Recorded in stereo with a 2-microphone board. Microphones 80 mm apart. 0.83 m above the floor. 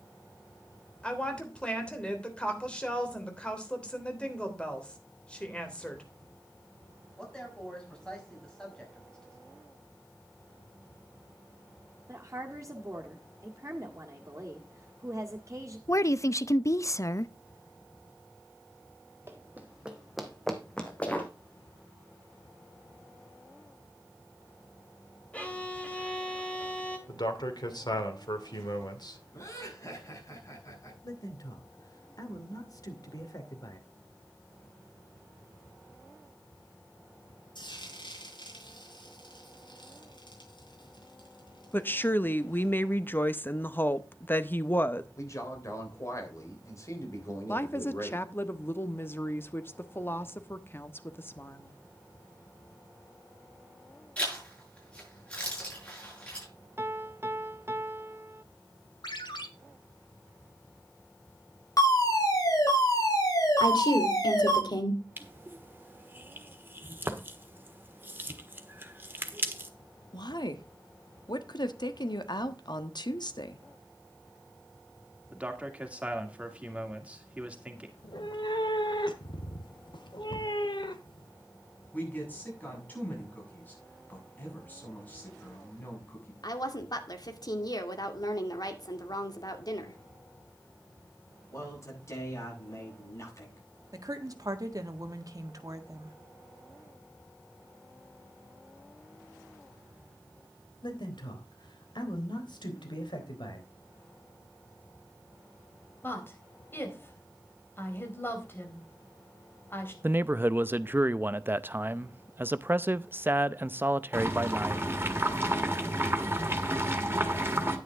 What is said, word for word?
"I want to plant and knit the cockleshells and the cowslips and the dingle bells," she answered. What therefore is precisely the subject of this discord? That harbors a boarder, a permanent one, I believe, who has occasion— Where do you think she can be, sir? The doctor kept silent for a few moments. Let them talk. I will not stoop to be affected by it. But surely we may rejoice in the hope that he was. We jogged on quietly and seemed to be going. Life is a rate. chaplet of little miseries which the philosopher counts with a smile. "I choose," answered the king. "Why? What could have taken you out on Tuesday?" The doctor kept silent for a few moments. He was thinking. "We get sick on too many cookies, but ever so much sicker on no cookie." "I wasn't butler fifteen year without learning the rights and the wrongs about dinner." "Well, today I've made nothing." The curtains parted and a woman came toward them. Let them talk. I will not stoop to be affected by it. "But if I had loved him, I sh-" The neighborhood was a dreary one at that time, as oppressive, sad, and solitary by night.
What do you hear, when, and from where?
1.0 s a woman speaking: 15° left (ahead or behind), 3 m
7.2 s a man speaking: 10° left (ahead or behind), 6 m
12.1 s a woman speaking: 35° right (ahead or behind), 1.8 m
15.9 s a woman speaking: 40° left (ahead or behind), 0.6 m
19.3 s running footsteps: 30° right (ahead or behind), 1.6 m; by 21.3 s 20° left (ahead or behind), 2.5 m
25.3 s a violin: 15° left (ahead or behind), 2.5 m
27.1 s a man speaking: 65° left (ahead or behind), 2.5 m
29.3 s laughter: 40° left (ahead or behind), 7 m
31.0 s a man speaking: 55° left (ahead or behind), 2 m
37.5 s frying: 85° left, 5.5 m
41.7 s a woman speaking: 25° left (ahead or behind), 0.8 m
45.2 s a man speaking: 40° left (ahead or behind), 3.5 m
47.5 s a woman speaking: 30° left (ahead or behind), 1.1 m
54.2 s a zipper: 15° left (ahead or behind), 7.5 m
56.8 s a piano: 35° right (ahead or behind), 0.8 m
59.0 s a ringtone: 80° left, 2.5 m
61.8 s a fire alarm: 50° left (ahead or behind), 6.5 m
63.6 s a woman speaking: 65° left (ahead or behind), 2.5 m
65.2 s crushing: 25° right (ahead or behind), 1.4 m
70.1 s a woman speaking: 65° left (ahead or behind), 1.3 m
75.3 s a man speaking: 15° right (ahead or behind), 2 m
78.0 s a cat meowing: 85° left, 1.4 m
81.9 s a man speaking: 25° left (ahead or behind), 7.5 m
86.4 s a woman speaking: 60° left (ahead or behind), 2 m
91.5 s a man speaking: 40° left (ahead or behind), 8.5 m
93.9 s a woman speaking: 50° right (ahead or behind), 1.8 m
100.8 s a man speaking: 80° left, 4 m
106.0 s a woman speaking: 30° left (ahead or behind), 3.5 m
110.0 s a man speaking: 30° right (ahead or behind), 0.6 m
114.1 s boiling: 30° right (ahead or behind), 1.8 m